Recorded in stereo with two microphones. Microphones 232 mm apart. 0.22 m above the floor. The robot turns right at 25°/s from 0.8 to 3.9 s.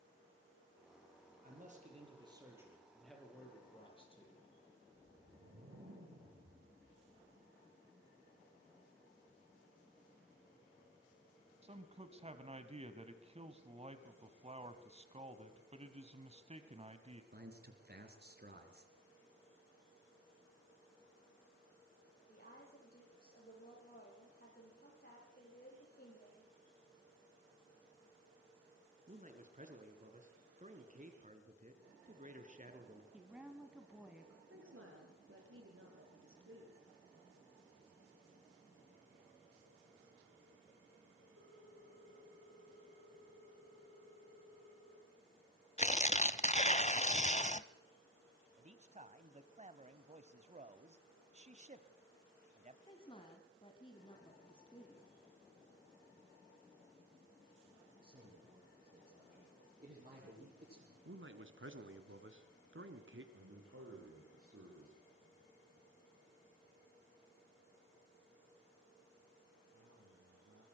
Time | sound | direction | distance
1.4 | a man speaking | 40° right | 6 m
4.9 | a whoosh | 55° right (ahead or behind) | 6 m
11.6 | a man speaking | 25° right (ahead or behind) | 1.7 m
17.3 | a man speaking | 45° right (ahead or behind) | 3 m
22.3 | a woman speaking | 40° left (ahead or behind) | 8.5 m
29.1 | a man speaking | 35° right (ahead or behind) | 2.5 m
33.1 | a woman speaking | 5° right (ahead or behind) | 1.4 m
34.5 | a woman speaking | 60° right (ahead or behind) | 5.5 m
41.4 | a ringtone | 70° right (ahead or behind) | 6 m
45.8 | tearing paper | 30° left (ahead or behind) | 0.7 m
48.6 | a man speaking | 30° right (ahead or behind) | 1.0 m
52.9 | a woman speaking | 20° left (ahead or behind) | 2 m
58.0 | a man speaking | 40° right (ahead or behind) | 8.5 m
61.0 | a man speaking | 60° right (ahead or behind) | 1.9 m
63.3 | a man speaking | 70° right (ahead or behind) | 9 m
69.7 | a man speaking | 75° right (ahead or behind) | 9 m